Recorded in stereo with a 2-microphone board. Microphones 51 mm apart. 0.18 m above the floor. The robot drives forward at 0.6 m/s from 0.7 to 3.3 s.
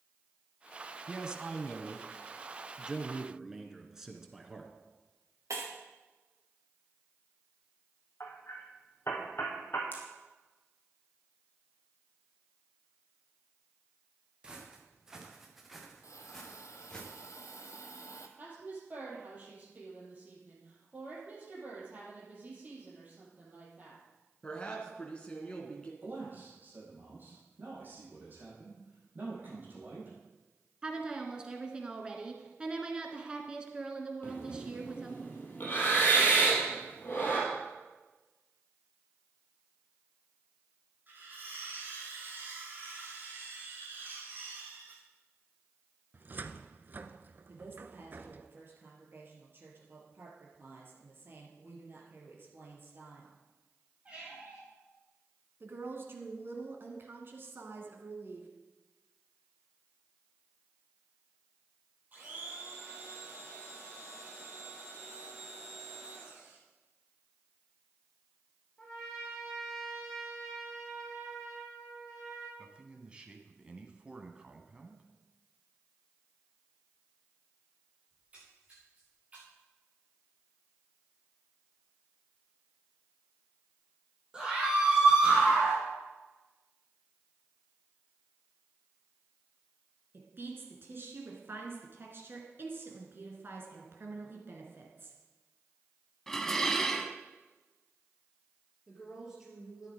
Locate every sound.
1.1 s a man speaking: 15° right (ahead or behind), 1.0 m; by 4.7 s 10° right (ahead or behind), 1.8 m
5.5 s breaking glass: 80° right, 4.5 m
8.2 s hammering: 45° left (ahead or behind), 2.5 m
9.9 s a pop: 40° left (ahead or behind), 3.5 m
14.4 s footsteps: 15° right (ahead or behind), 3.5 m; by 17.0 s 15° left (ahead or behind), 3 m
16.0 s a hiss: 80° left, 1.4 m
18.4 s a woman speaking: 35° right (ahead or behind), 5 m
24.4 s a woman speaking: 20° left (ahead or behind), 2 m
26.0 s a man speaking: 40° right (ahead or behind), 7.5 m
30.8 s a woman speaking: 20° right (ahead or behind), 2 m
34.2 s breathing: 45° left (ahead or behind), 4.5 m
41.1 s cutlery clinking: 40° right (ahead or behind), 4 m
46.1 s a cupboard door: 40° right (ahead or behind), 0.7 m
47.5 s a woman speaking: 45° right (ahead or behind), 3.5 m
54.0 s a squeak: 20° right (ahead or behind), 6.5 m
55.6 s a woman speaking: 45° right (ahead or behind), 2 m
62.1 s a blender: 35° right (ahead or behind), 5 m
68.8 s a trumpet: 5° left (ahead or behind), 3.5 m
72.6 s a man speaking: 20° right (ahead or behind), 1.4 m
78.1 s a splash: 25° right (ahead or behind), 7 m
84.3 s a scream: 15° right (ahead or behind), 6 m
90.1 s a woman speaking: 45° right (ahead or behind), 3 m
96.3 s dishes clattering: 10° left (ahead or behind), 0.9 m
98.9 s a woman speaking: 10° right (ahead or behind), 4 m